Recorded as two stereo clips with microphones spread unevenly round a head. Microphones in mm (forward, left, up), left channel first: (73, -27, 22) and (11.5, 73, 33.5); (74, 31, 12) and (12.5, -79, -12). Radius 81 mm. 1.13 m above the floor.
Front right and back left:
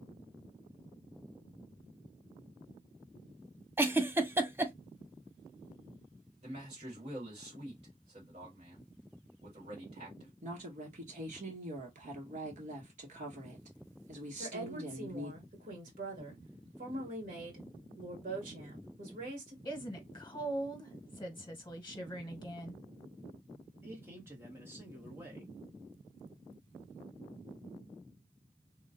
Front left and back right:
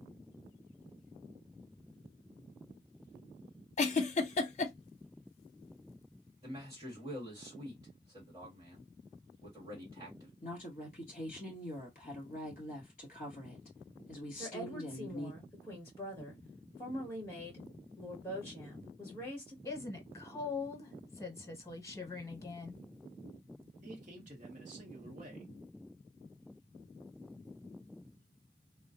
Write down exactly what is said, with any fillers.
The master's will is sweet, said the dog man, with a ready tact. Not a reputation in Europe had a rag left to cover it, as we Sir Edward Seymour, the Queen's brother, formerly made Lord Beauchamp, was raised... Isn't it cold? Said Cicely, shivering again. It came to them in a singular way.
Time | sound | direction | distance
3.8 | a giggle | 50° left | 0.7 m
6.4 | a man speaking | 170° left | 1.8 m
10.4 | a woman speaking | 115° left | 1.8 m
14.4 | a woman speaking | 140° left | 1.8 m
19.6 | a woman speaking | 10° right | 0.8 m
23.8 | a man speaking | 165° right | 0.9 m